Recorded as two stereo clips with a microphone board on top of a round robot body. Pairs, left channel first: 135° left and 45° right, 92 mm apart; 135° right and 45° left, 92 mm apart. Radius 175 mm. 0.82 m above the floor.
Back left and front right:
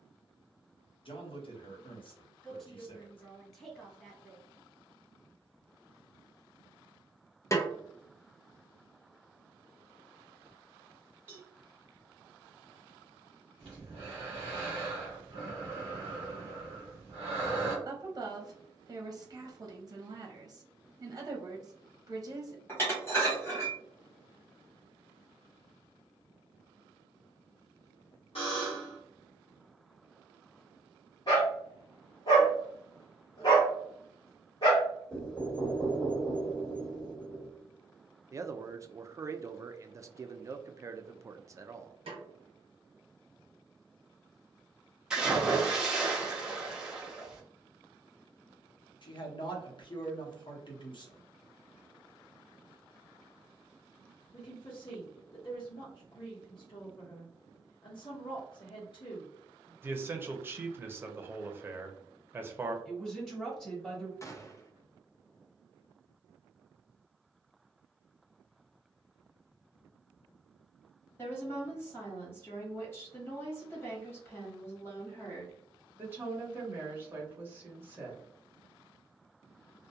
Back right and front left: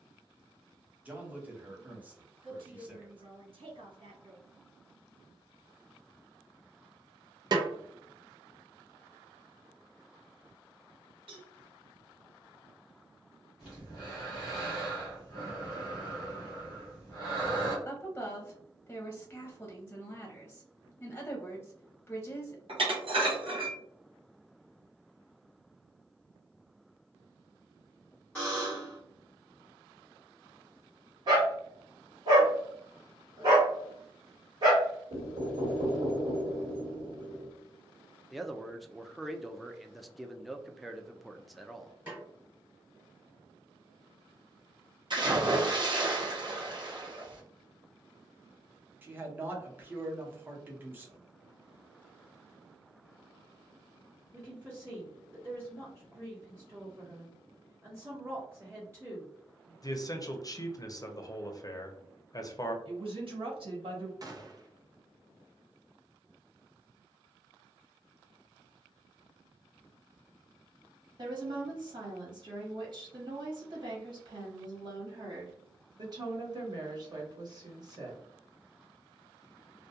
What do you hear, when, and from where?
1.1 s a man speaking: 120° left, 0.8 m
2.4 s a woman speaking: 50° left, 1.6 m
7.5 s a snare drum: 80° left, 0.6 m
11.3 s a cowbell: 20° left, 0.9 m
13.6 s breathing: 40° right, 0.7 m
17.9 s a woman speaking: 75° right, 0.9 m
22.7 s dishes clattering: 70° left, 1.2 m
28.4 s a buzzer: 145° left, 0.6 m
31.3 s a dog barking: 90° left, 0.5 m
35.1 s knocking: 50° left, 1.2 m
38.3 s a man speaking: 45° right, 0.5 m
42.1 s a snare drum: 30° right, 1.1 m
45.1 s a splash: 35° left, 1.1 m
49.0 s a man speaking: 110° left, 0.9 m
54.3 s a woman speaking: 105° left, 1.0 m
59.8 s a man speaking: 105° right, 0.7 m
62.9 s a woman speaking: 45° left, 1.5 m
64.2 s a gunshot: 85° left, 0.7 m
71.2 s a woman speaking: 70° left, 1.4 m
76.0 s a woman speaking: 15° left, 1.3 m